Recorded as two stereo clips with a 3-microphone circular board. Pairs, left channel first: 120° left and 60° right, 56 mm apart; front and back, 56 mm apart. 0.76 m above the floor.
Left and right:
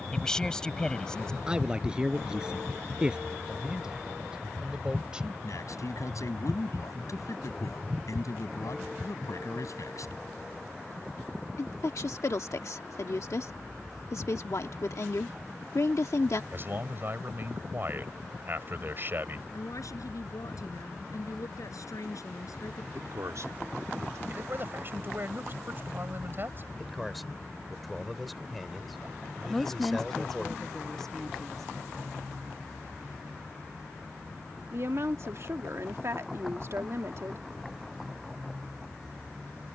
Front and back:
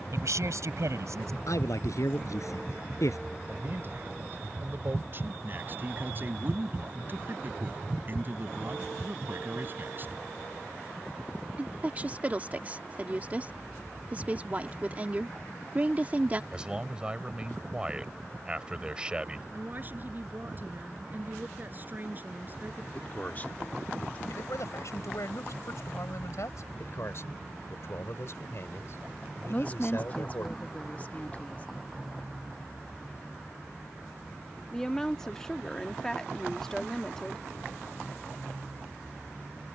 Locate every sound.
0.1 s a man speaking: 165° right
1.5 s a man speaking: 15° left
3.5 s a man speaking: 135° right
5.4 s a man speaking: 130° left
11.6 s a woman speaking: 125° left
16.5 s a man speaking: 110° right
19.5 s a woman speaking: 125° left
22.9 s a man speaking: 55° right
24.3 s a man speaking: 15° right
26.8 s a man speaking: 30° left
29.5 s a woman speaking: 40° left
34.7 s a woman speaking: 80° right